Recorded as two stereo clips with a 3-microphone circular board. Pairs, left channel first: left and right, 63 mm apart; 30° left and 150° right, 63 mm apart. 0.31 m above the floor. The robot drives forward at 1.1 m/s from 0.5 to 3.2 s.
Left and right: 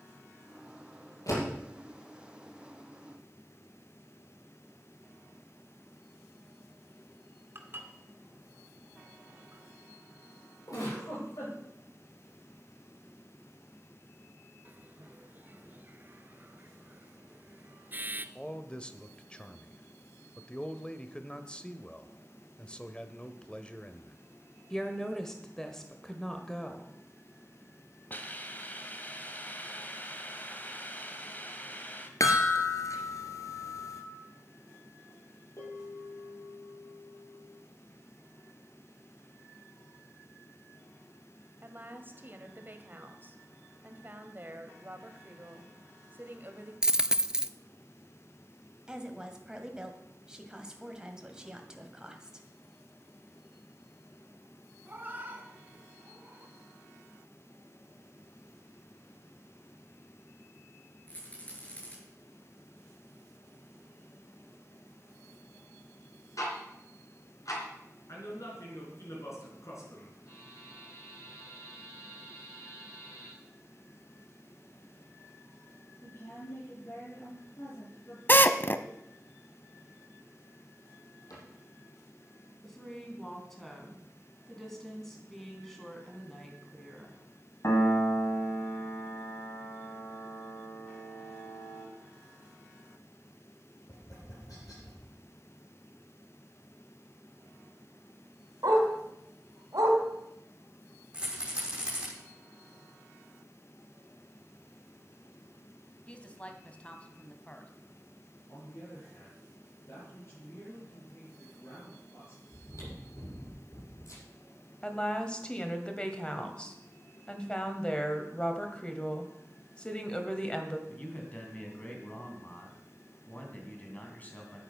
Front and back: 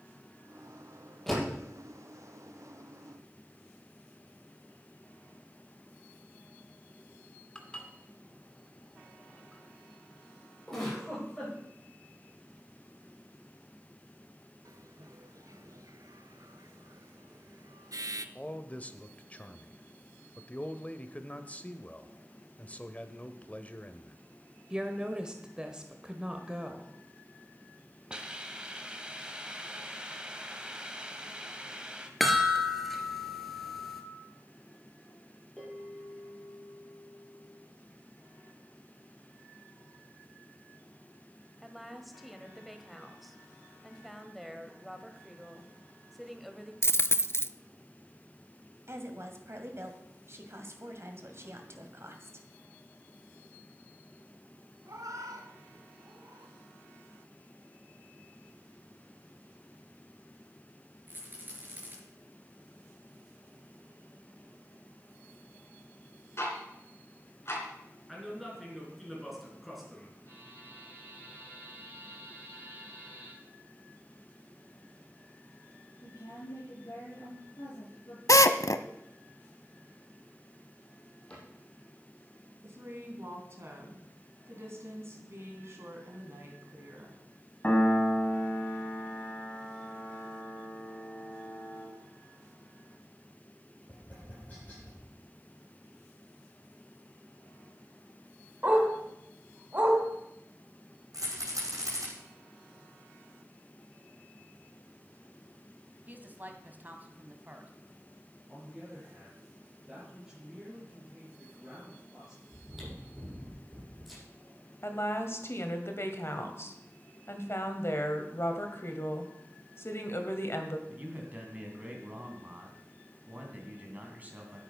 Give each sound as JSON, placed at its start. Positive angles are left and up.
{"t": 1.3, "sound": "a door slam", "azimuth_deg": 110, "distance_m": 5.5}
{"t": 7.5, "sound": "dishes clattering", "azimuth_deg": -45, "distance_m": 2.0}
{"t": 10.7, "sound": "a giggle", "azimuth_deg": 110, "distance_m": 9.5}
{"t": 14.7, "sound": "a bell", "azimuth_deg": -145, "distance_m": 0.7}
{"t": 18.4, "sound": "a man speaking", "azimuth_deg": 45, "distance_m": 0.9}
{"t": 24.7, "sound": "a woman speaking", "azimuth_deg": 160, "distance_m": 1.2}
{"t": 28.1, "sound": "a hiss", "azimuth_deg": 140, "distance_m": 1.4}
{"t": 32.2, "sound": "a chime", "azimuth_deg": 120, "distance_m": 1.7}
{"t": 35.6, "sound": "a bell", "azimuth_deg": 110, "distance_m": 9.0}
{"t": 41.6, "sound": "a woman speaking", "azimuth_deg": -60, "distance_m": 1.5}
{"t": 46.8, "sound": "a dropped coin", "azimuth_deg": -10, "distance_m": 0.5}
{"t": 48.9, "sound": "a woman speaking", "azimuth_deg": -160, "distance_m": 2.0}
{"t": 54.9, "sound": "a cat meowing", "azimuth_deg": -145, "distance_m": 1.7}
{"t": 61.1, "sound": "a rattle", "azimuth_deg": 155, "distance_m": 5.0}
{"t": 66.4, "sound": "ticking", "azimuth_deg": 75, "distance_m": 3.5}
{"t": 68.1, "sound": "a man speaking", "azimuth_deg": 120, "distance_m": 4.0}
{"t": 70.3, "sound": "a buzzer", "azimuth_deg": 80, "distance_m": 6.5}
{"t": 76.0, "sound": "a woman speaking", "azimuth_deg": 45, "distance_m": 6.0}
{"t": 78.3, "sound": "a drill", "azimuth_deg": 40, "distance_m": 0.7}
{"t": 81.3, "sound": "a cupboard door", "azimuth_deg": 100, "distance_m": 4.5}
{"t": 82.6, "sound": "a woman speaking", "azimuth_deg": 175, "distance_m": 3.5}
{"t": 87.6, "sound": "a piano", "azimuth_deg": 90, "distance_m": 3.0}
{"t": 93.9, "sound": "tapping", "azimuth_deg": 95, "distance_m": 7.5}
{"t": 98.6, "sound": "a dog barking", "azimuth_deg": -95, "distance_m": 4.5}
{"t": 101.1, "sound": "a rattle", "azimuth_deg": -165, "distance_m": 6.0}
{"t": 106.1, "sound": "a woman speaking", "azimuth_deg": 155, "distance_m": 1.7}
{"t": 108.5, "sound": "a man speaking", "azimuth_deg": 125, "distance_m": 5.5}
{"t": 112.5, "sound": "chewing", "azimuth_deg": 120, "distance_m": 8.0}
{"t": 114.8, "sound": "a woman speaking", "azimuth_deg": 25, "distance_m": 1.7}
{"t": 120.9, "sound": "a man speaking", "azimuth_deg": 150, "distance_m": 2.5}